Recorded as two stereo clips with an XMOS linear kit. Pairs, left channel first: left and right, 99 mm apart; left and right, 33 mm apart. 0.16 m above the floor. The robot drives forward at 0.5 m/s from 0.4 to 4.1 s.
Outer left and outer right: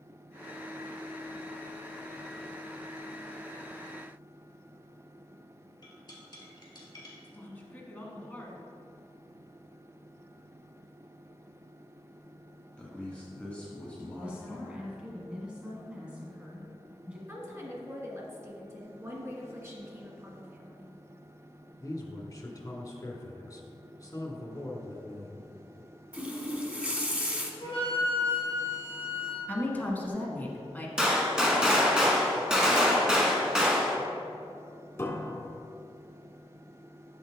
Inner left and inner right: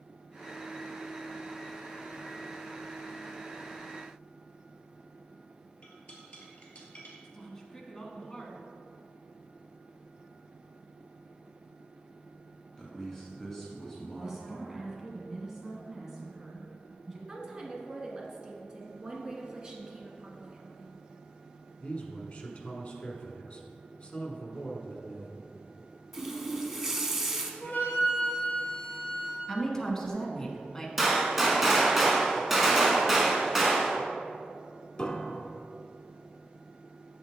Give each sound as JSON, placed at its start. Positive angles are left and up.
{"t": 5.8, "sound": "cutlery clinking", "side_deg": 45, "distance_m": 2.0}
{"t": 7.2, "sound": "a woman speaking", "side_deg": 20, "distance_m": 1.3}
{"t": 12.8, "sound": "a man speaking", "side_deg": 10, "distance_m": 1.6}
{"t": 14.2, "sound": "a woman speaking", "side_deg": -10, "distance_m": 1.5}
{"t": 17.3, "sound": "a woman speaking", "side_deg": -25, "distance_m": 1.5}
{"t": 21.8, "sound": "a man speaking", "side_deg": 40, "distance_m": 1.2}
{"t": 26.1, "sound": "a running tap", "side_deg": -15, "distance_m": 0.7}
{"t": 27.6, "sound": "a flute", "side_deg": 65, "distance_m": 2.5}
{"t": 29.5, "sound": "a woman speaking", "side_deg": 15, "distance_m": 1.2}
{"t": 31.0, "sound": "a gunshot", "side_deg": -5, "distance_m": 1.2}
{"t": 35.0, "sound": "a piano", "side_deg": 25, "distance_m": 0.5}